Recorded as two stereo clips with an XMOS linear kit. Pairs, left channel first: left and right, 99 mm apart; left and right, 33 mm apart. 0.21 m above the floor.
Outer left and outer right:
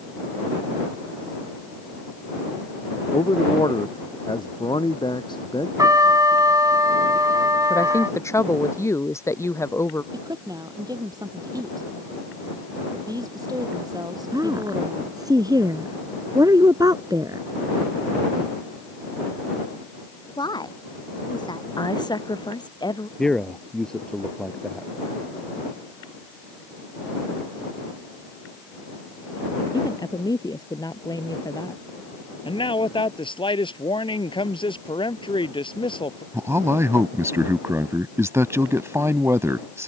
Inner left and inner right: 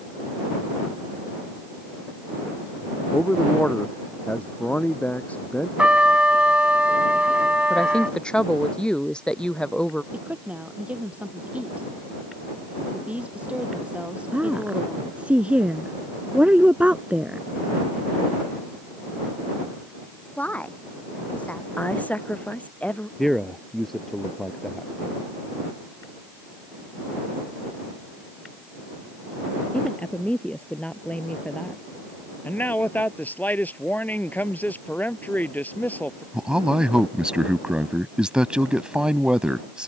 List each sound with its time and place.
3.1 s a man speaking: 50° left (ahead or behind)
5.8 s a trumpet: 40° right (ahead or behind)
7.7 s a woman speaking: 30° left (ahead or behind)
10.1 s a woman speaking: 40° right (ahead or behind)
14.3 s a woman speaking: 40° right (ahead or behind)
20.4 s a woman speaking: 50° left (ahead or behind)
21.8 s a woman speaking: 45° left (ahead or behind)
23.2 s a man speaking: 5° left (ahead or behind)
29.7 s a woman speaking: 40° left (ahead or behind)
32.4 s a man speaking: 60° left (ahead or behind)
36.3 s a man speaking: 30° right (ahead or behind)